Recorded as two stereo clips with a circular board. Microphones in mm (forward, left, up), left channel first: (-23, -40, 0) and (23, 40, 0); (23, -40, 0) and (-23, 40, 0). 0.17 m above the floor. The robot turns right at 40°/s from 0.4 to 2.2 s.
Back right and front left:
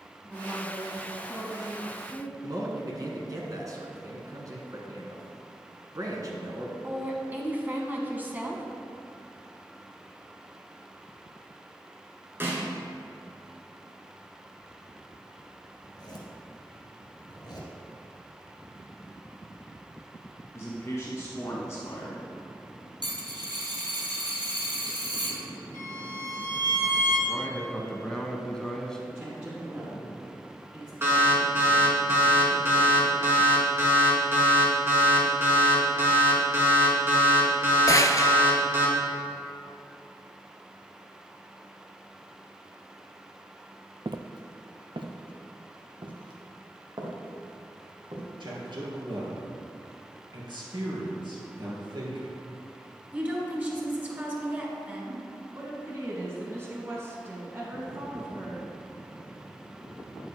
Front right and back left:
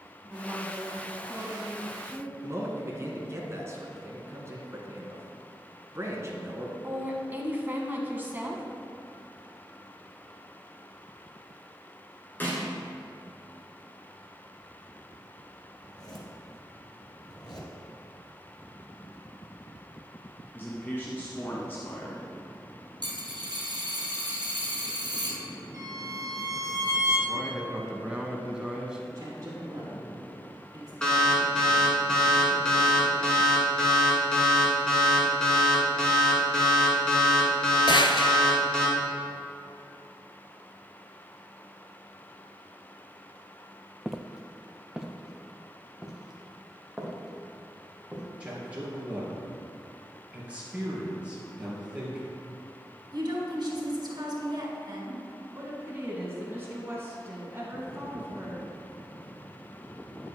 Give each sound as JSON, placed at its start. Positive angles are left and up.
{"t": 0.2, "sound": "a woman speaking", "azimuth_deg": 130, "distance_m": 1.4}
{"t": 2.4, "sound": "a man speaking", "azimuth_deg": 75, "distance_m": 1.4}
{"t": 6.8, "sound": "a woman speaking", "azimuth_deg": 95, "distance_m": 1.1}
{"t": 12.4, "sound": "a snare drum", "azimuth_deg": 5, "distance_m": 1.9}
{"t": 15.8, "sound": "a zipper", "azimuth_deg": -90, "distance_m": 1.7}
{"t": 20.5, "sound": "a man speaking", "azimuth_deg": -105, "distance_m": 1.4}
{"t": 23.0, "sound": "a dropped coin", "azimuth_deg": 90, "distance_m": 1.6}
{"t": 25.7, "sound": "a violin", "azimuth_deg": 80, "distance_m": 2.0}
{"t": 27.3, "sound": "a man speaking", "azimuth_deg": 175, "distance_m": 1.0}
{"t": 29.1, "sound": "a man speaking", "azimuth_deg": 120, "distance_m": 2.0}
{"t": 31.0, "sound": "an alarm", "azimuth_deg": 15, "distance_m": 2.5}
{"t": 37.9, "sound": "a gunshot", "azimuth_deg": -75, "distance_m": 0.5}
{"t": 44.0, "sound": "footsteps", "azimuth_deg": 35, "distance_m": 0.6}
{"t": 48.4, "sound": "a man speaking", "azimuth_deg": 45, "distance_m": 3.0}
{"t": 53.1, "sound": "a woman speaking", "azimuth_deg": 125, "distance_m": 2.0}
{"t": 55.5, "sound": "a woman speaking", "azimuth_deg": 80, "distance_m": 1.9}